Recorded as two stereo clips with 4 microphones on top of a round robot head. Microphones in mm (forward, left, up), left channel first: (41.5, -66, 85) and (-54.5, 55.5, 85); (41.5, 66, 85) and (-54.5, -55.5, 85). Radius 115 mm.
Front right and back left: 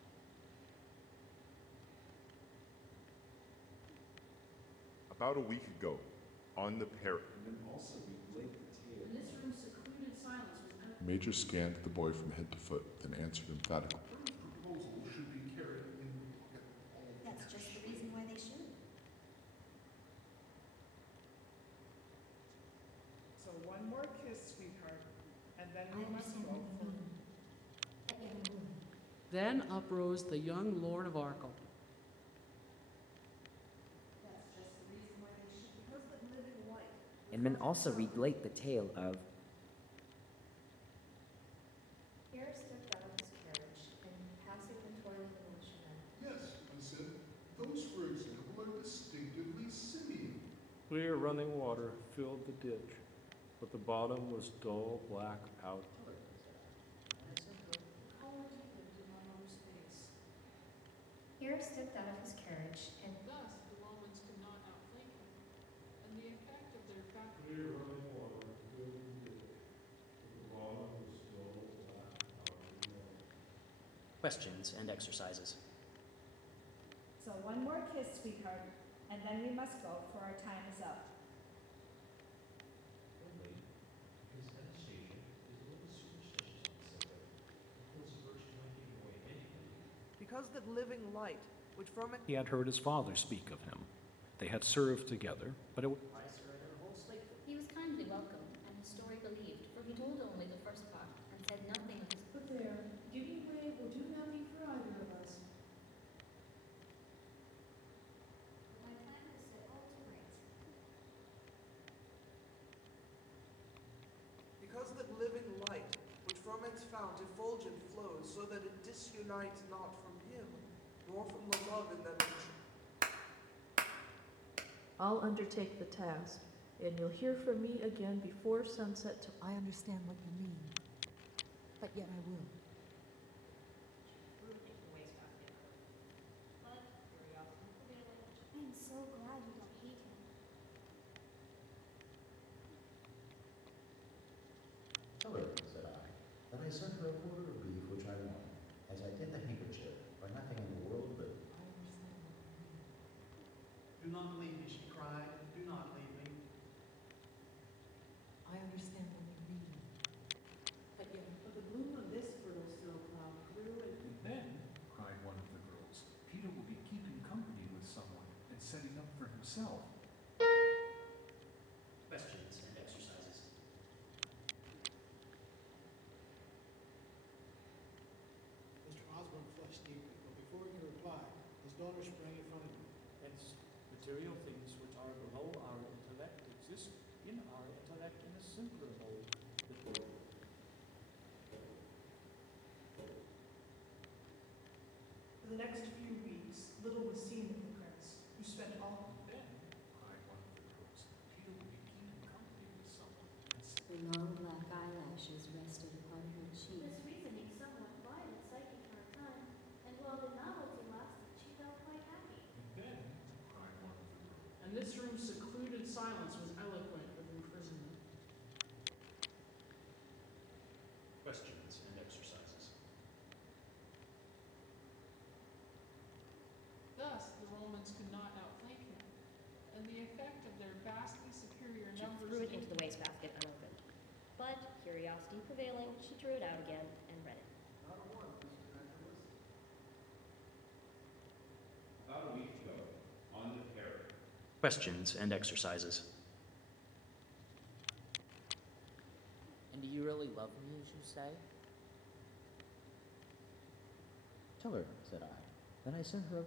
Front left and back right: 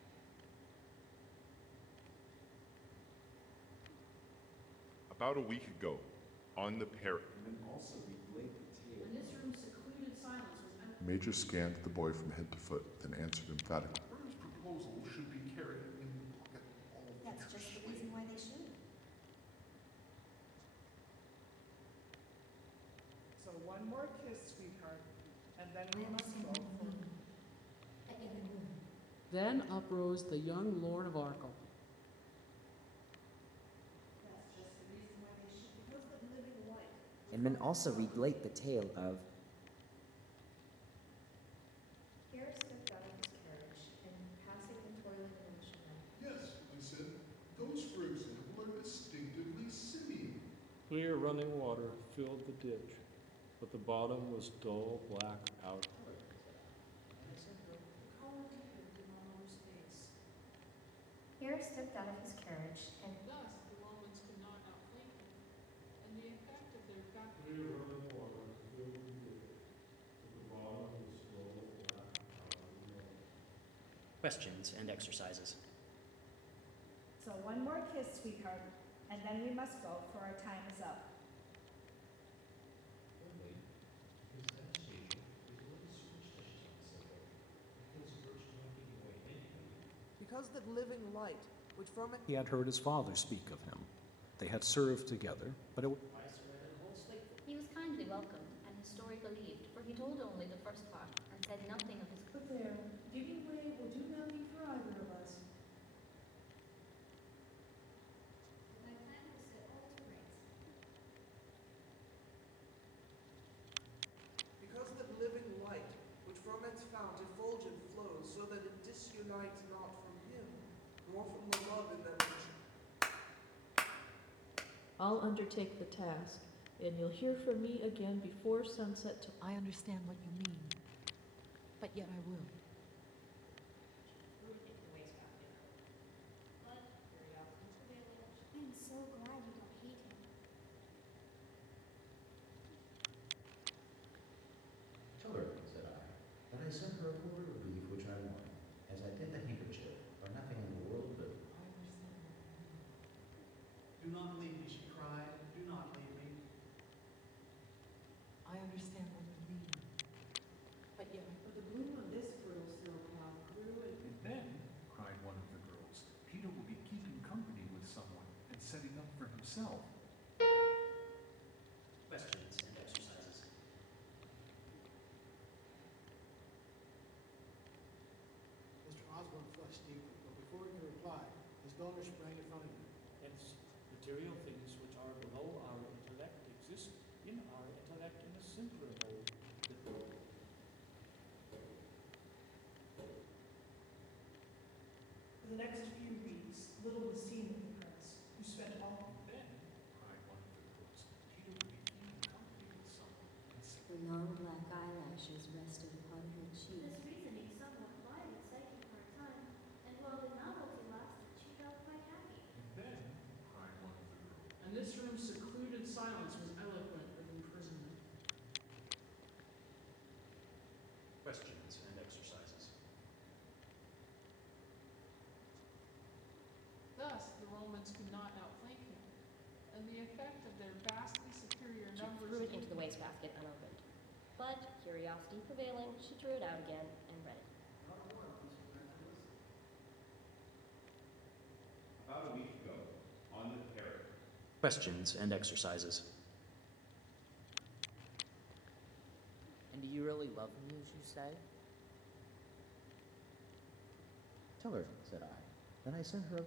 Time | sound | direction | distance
5.1 | a man speaking | 25° right | 0.6 m
7.3 | a man speaking | 155° left | 6.5 m
9.0 | a woman speaking | 150° left | 5.5 m
11.0 | a man speaking | 10° right | 0.7 m
14.1 | a man speaking | 145° left | 3.5 m
17.2 | a woman speaking | 15° right | 2.5 m
23.4 | a woman speaking | 70° right | 1.2 m
25.9 | a woman speaking | 85° left | 4.5 m
29.3 | a woman speaking | 35° left | 0.7 m
34.2 | a woman speaking | 135° right | 7 m
35.8 | a woman speaking | 95° left | 2 m
37.3 | a man speaking | 115° right | 0.5 m
42.3 | a woman speaking | 85° left | 3.5 m
46.2 | a man speaking | 80° left | 5.5 m
50.9 | a man speaking | 120° right | 0.8 m
55.9 | a man speaking | 95° left | 2.5 m
58.0 | a woman speaking | straight behind | 6.5 m
61.4 | a woman speaking | 20° right | 3 m
63.3 | a woman speaking | straight ahead | 2.5 m
67.4 | a man speaking | 165° left | 6.5 m
74.2 | a man speaking | 110° right | 0.8 m
77.2 | a woman speaking | 170° left | 1.4 m
83.2 | a man speaking | 80° left | 2.5 m
90.2 | a woman speaking | 25° left | 0.7 m
92.3 | a man speaking | 20° left | 0.5 m
96.0 | a man speaking | 165° right | 3 m
97.5 | a woman speaking | 30° right | 2.5 m
102.3 | a woman speaking | 160° left | 5 m
108.7 | a woman speaking | 70° left | 5.5 m
114.6 | a woman speaking | 145° right | 2 m
121.5 | a clap | 140° left | 0.8 m
125.0 | a woman speaking | 70° left | 0.8 m
129.4 | a woman speaking | 155° left | 0.6 m
134.1 | a woman speaking | 85° left | 4.5 m
138.5 | a woman speaking | 75° left | 2.0 m
145.2 | a man speaking | 115° right | 4.5 m
151.5 | a woman speaking | straight behind | 4.5 m
154.0 | a man speaking | 135° right | 6.5 m
158.4 | a woman speaking | 35° right | 2.5 m
161.4 | a woman speaking | 115° right | 2.5 m
164.0 | a man speaking | 20° right | 1.3 m
170.4 | a piano | 65° left | 2 m
172.1 | a man speaking | 100° left | 6 m
178.8 | a man speaking | 170° left | 1.8 m
183.2 | a man speaking | 175° right | 1.5 m
189.8 | tapping | 175° left | 1.1 m
195.4 | a woman speaking | 90° left | 4 m
199.1 | a man speaking | 175° right | 2 m
203.9 | a woman speaking | straight ahead | 1.8 m
206.8 | a woman speaking | 115° right | 2.5 m
212.5 | a man speaking | 165° left | 4 m
214.6 | a woman speaking | 125° right | 2.5 m
221.2 | a man speaking | 170° left | 3.5 m
227.0 | a woman speaking | 15° right | 1.4 m
232.0 | a woman speaking | 75° right | 1.2 m
237.8 | a man speaking | 70° left | 5 m
242.0 | a man speaking | 130° left | 7 m
244.6 | a man speaking | 130° right | 0.7 m
249.7 | a man speaking | 175° left | 0.6 m
254.6 | a man speaking | 80° right | 0.5 m